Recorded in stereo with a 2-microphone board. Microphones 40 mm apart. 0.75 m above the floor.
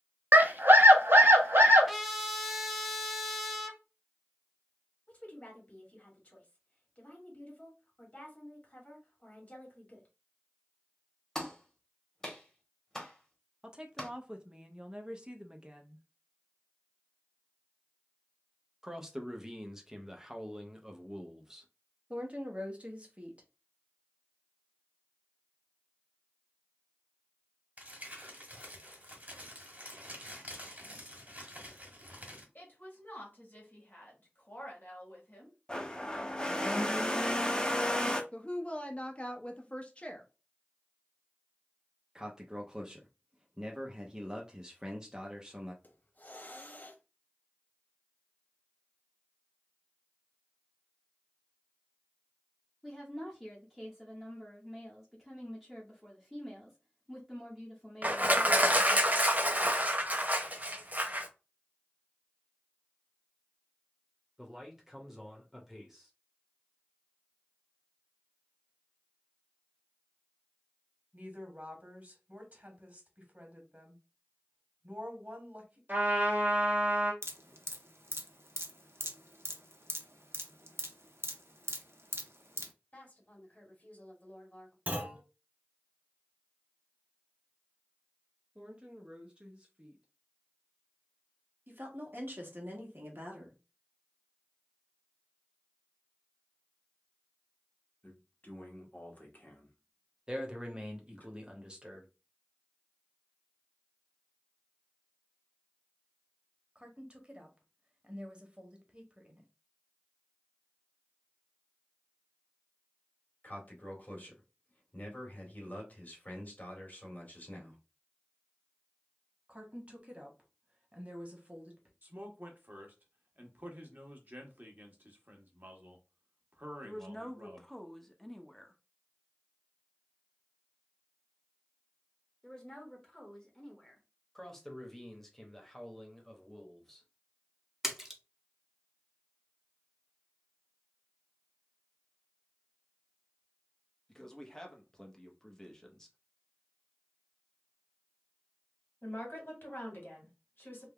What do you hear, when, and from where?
0.3 s a scream: 45° right (ahead or behind), 0.7 m; by 1.9 s 65° right (ahead or behind), 1.3 m
1.9 s a trumpet: centre (ahead or behind), 0.8 m
5.1 s a woman speaking: 40° left (ahead or behind), 2.0 m
11.3 s a clap: 15° left (ahead or behind), 1.2 m
13.6 s a woman speaking: 20° right (ahead or behind), 0.6 m
18.8 s a man speaking: 10° right (ahead or behind), 0.6 m
22.1 s a woman speaking: 30° right (ahead or behind), 0.9 m
27.8 s crumpling: 45° right (ahead or behind), 1.5 m
32.5 s a woman speaking: 50° left (ahead or behind), 1.5 m
35.7 s a blender: 20° left (ahead or behind), 0.6 m
38.3 s a woman speaking: 30° left (ahead or behind), 0.6 m
42.1 s a man speaking: 15° right (ahead or behind), 0.5 m
45.8 s a hiss: 45° left (ahead or behind), 0.6 m
52.8 s a woman speaking: 5° left (ahead or behind), 1.2 m
58.0 s crushing: 45° right (ahead or behind), 0.6 m
64.4 s a man speaking: 5° right (ahead or behind), 1.0 m
71.1 s a woman speaking: 45° right (ahead or behind), 1.5 m
75.9 s a trumpet: 50° right (ahead or behind), 1.5 m
77.2 s dripping: 80° right, 0.6 m
82.9 s a woman speaking: 40° left (ahead or behind), 1.9 m
84.9 s a clunk: 40° right (ahead or behind), 1.4 m
88.5 s a woman speaking: 20° right (ahead or behind), 0.7 m
91.7 s a woman speaking: 55° right (ahead or behind), 1.4 m
98.0 s a man speaking: 45° left (ahead or behind), 1.2 m
100.3 s a man speaking: 20° right (ahead or behind), 1.0 m
106.8 s a woman speaking: 25° right (ahead or behind), 1.0 m
113.4 s a man speaking: 45° left (ahead or behind), 1.7 m
119.5 s a woman speaking: 30° right (ahead or behind), 1.3 m
122.0 s a man speaking: 50° right (ahead or behind), 1.1 m
126.8 s a woman speaking: 10° left (ahead or behind), 0.6 m
132.4 s a woman speaking: 20° left (ahead or behind), 1.5 m
134.3 s a man speaking: 10° left (ahead or behind), 1.0 m
137.8 s a splash: 10° right (ahead or behind), 0.7 m
144.1 s a man speaking: 15° left (ahead or behind), 0.9 m
149.0 s a woman speaking: 60° left (ahead or behind), 1.8 m